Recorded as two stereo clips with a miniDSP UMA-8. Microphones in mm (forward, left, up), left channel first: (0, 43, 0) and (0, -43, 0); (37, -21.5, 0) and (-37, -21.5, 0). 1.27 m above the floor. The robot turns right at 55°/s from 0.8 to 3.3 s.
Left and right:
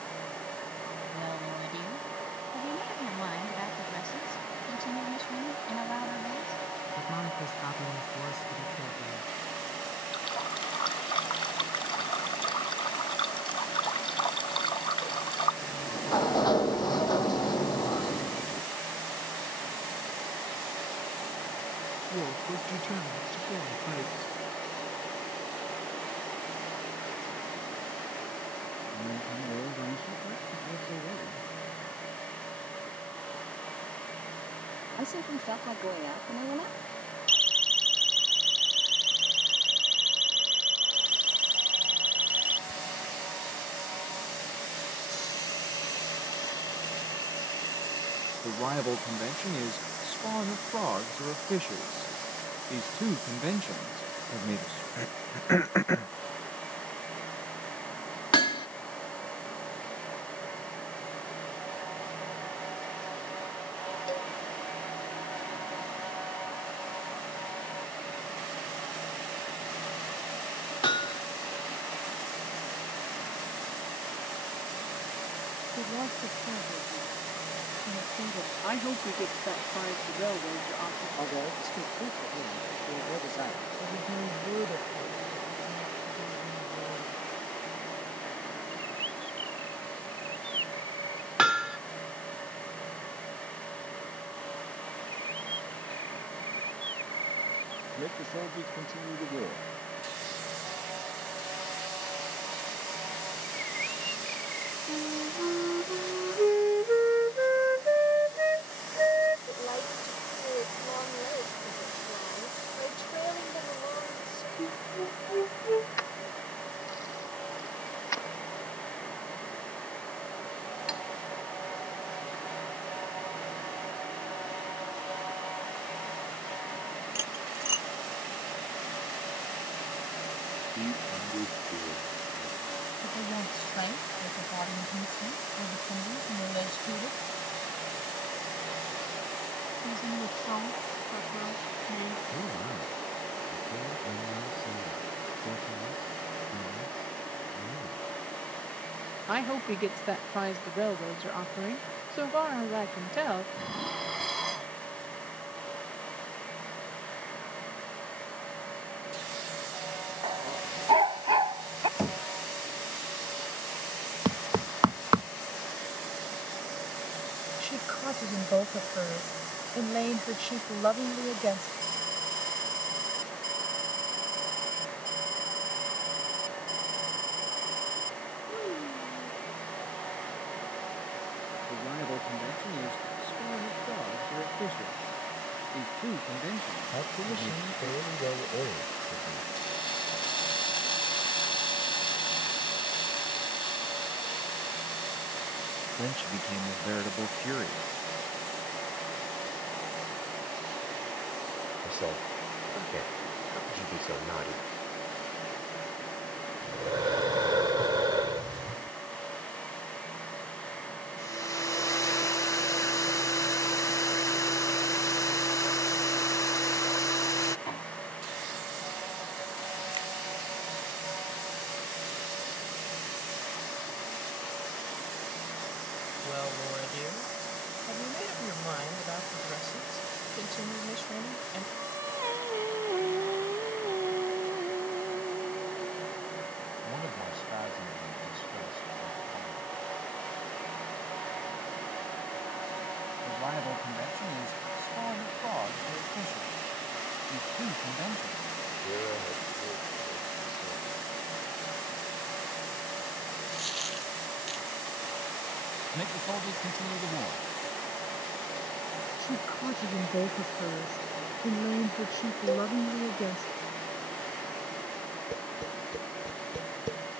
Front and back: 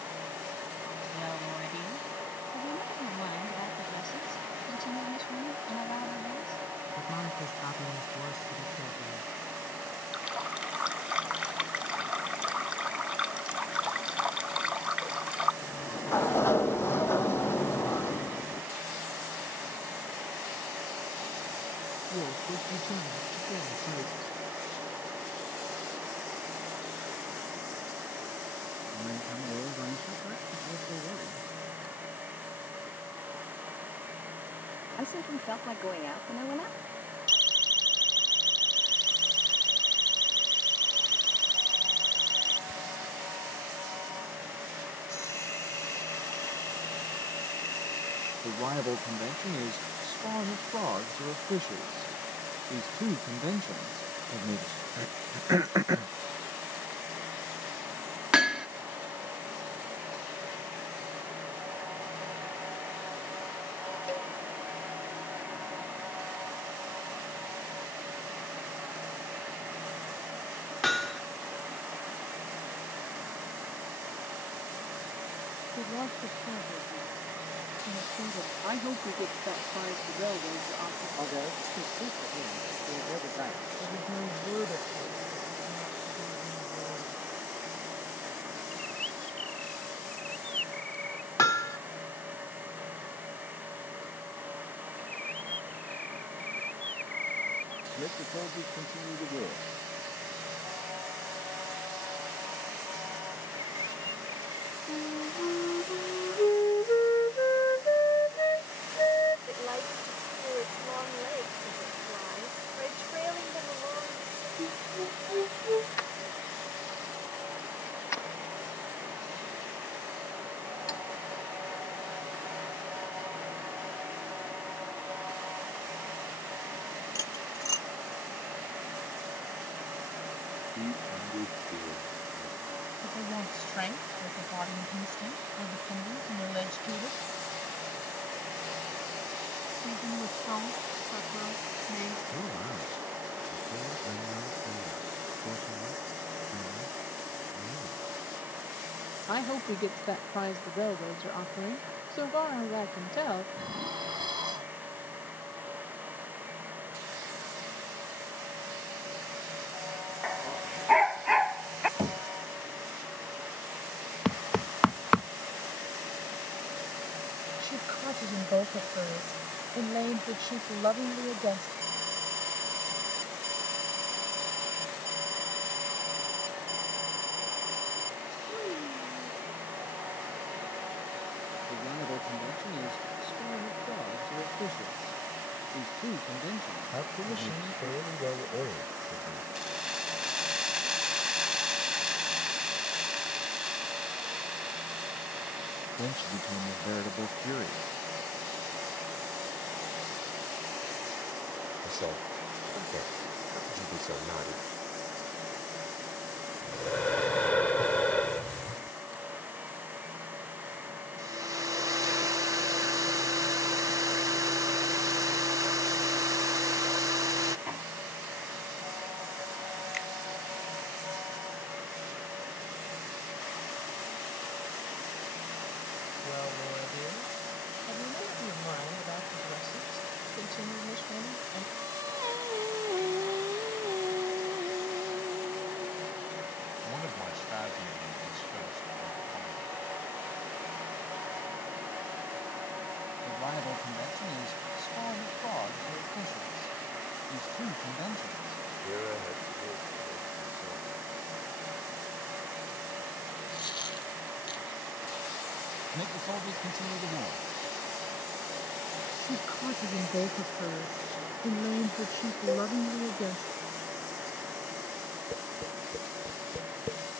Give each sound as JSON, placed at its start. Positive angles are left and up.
{"t": 1.1, "sound": "a woman speaking", "azimuth_deg": -105}
{"t": 7.0, "sound": "a man speaking", "azimuth_deg": 40}
{"t": 10.1, "sound": "a running tap", "azimuth_deg": 105}
{"t": 15.6, "sound": "a sliding door", "azimuth_deg": 55}
{"t": 22.1, "sound": "a woman speaking", "azimuth_deg": 5}
{"t": 28.9, "sound": "a man speaking", "azimuth_deg": 80}
{"t": 35.0, "sound": "a woman speaking", "azimuth_deg": -65}
{"t": 37.3, "sound": "a siren", "azimuth_deg": 165}
{"t": 42.7, "sound": "ticking", "azimuth_deg": 125}
{"t": 45.1, "sound": "a hiss", "azimuth_deg": 50}
{"t": 48.4, "sound": "a man speaking", "azimuth_deg": -170}
{"t": 55.0, "sound": "throat clearing", "azimuth_deg": 145}
{"t": 58.3, "sound": "hammering", "azimuth_deg": 100}
{"t": 64.1, "sound": "a cowbell", "azimuth_deg": 65}
{"t": 70.8, "sound": "hammering", "azimuth_deg": 90}
{"t": 75.8, "sound": "a woman speaking", "azimuth_deg": -60}
{"t": 78.6, "sound": "a woman speaking", "azimuth_deg": 150}
{"t": 81.2, "sound": "a man speaking", "azimuth_deg": 130}
{"t": 83.8, "sound": "a woman speaking", "azimuth_deg": -85}
{"t": 88.7, "sound": "a bird", "azimuth_deg": -75}
{"t": 91.4, "sound": "hammering", "azimuth_deg": -15}
{"t": 95.0, "sound": "a bird", "azimuth_deg": -70}
{"t": 97.9, "sound": "a man speaking", "azimuth_deg": -50}
{"t": 103.4, "sound": "a bird", "azimuth_deg": 165}
{"t": 104.9, "sound": "a flute", "azimuth_deg": -25}
{"t": 109.5, "sound": "a woman speaking", "azimuth_deg": 115}
{"t": 114.6, "sound": "a flute", "azimuth_deg": 140}
{"t": 116.0, "sound": "keys jangling", "azimuth_deg": 45}
{"t": 120.9, "sound": "cutlery clinking", "azimuth_deg": -10}
{"t": 127.2, "sound": "cutlery clinking", "azimuth_deg": -35}
{"t": 130.8, "sound": "a man speaking", "azimuth_deg": -165}
{"t": 133.0, "sound": "a woman speaking", "azimuth_deg": 75}
{"t": 139.8, "sound": "a woman speaking", "azimuth_deg": 55}
{"t": 142.3, "sound": "a man speaking", "azimuth_deg": 60}
{"t": 149.3, "sound": "a woman speaking", "azimuth_deg": -10}
{"t": 153.5, "sound": "dishes clattering", "azimuth_deg": 180}
{"t": 160.2, "sound": "a dog barking", "azimuth_deg": -95}
{"t": 162.0, "sound": "knocking", "azimuth_deg": -170}
{"t": 164.2, "sound": "knocking", "azimuth_deg": -85}
{"t": 167.6, "sound": "a woman speaking", "azimuth_deg": -170}
{"t": 171.8, "sound": "an alarm", "azimuth_deg": 125}
{"t": 178.5, "sound": "a child speaking", "azimuth_deg": 45}
{"t": 181.7, "sound": "a man speaking", "azimuth_deg": 20}
{"t": 186.9, "sound": "a man speaking", "azimuth_deg": 90}
{"t": 189.6, "sound": "keys jangling", "azimuth_deg": 100}
{"t": 196.0, "sound": "a man speaking", "azimuth_deg": 5}
{"t": 201.8, "sound": "a man speaking", "azimuth_deg": -160}
{"t": 206.6, "sound": "breathing", "azimuth_deg": -65}
{"t": 211.2, "sound": "a hair dryer", "azimuth_deg": 140}
{"t": 217.7, "sound": "hammering", "azimuth_deg": 120}
{"t": 219.9, "sound": "a finger snap", "azimuth_deg": -90}
{"t": 226.2, "sound": "a woman speaking", "azimuth_deg": 0}
{"t": 231.8, "sound": "singing", "azimuth_deg": -145}
{"t": 236.8, "sound": "a man speaking", "azimuth_deg": -90}
{"t": 243.2, "sound": "a man speaking", "azimuth_deg": -25}
{"t": 248.8, "sound": "a man speaking", "azimuth_deg": 120}
{"t": 253.5, "sound": "a dropped coin", "azimuth_deg": 0}
{"t": 255.9, "sound": "a man speaking", "azimuth_deg": 165}
{"t": 259.2, "sound": "a woman speaking", "azimuth_deg": 50}
{"t": 262.5, "sound": "a cowbell", "azimuth_deg": 125}
{"t": 265.3, "sound": "tapping", "azimuth_deg": -120}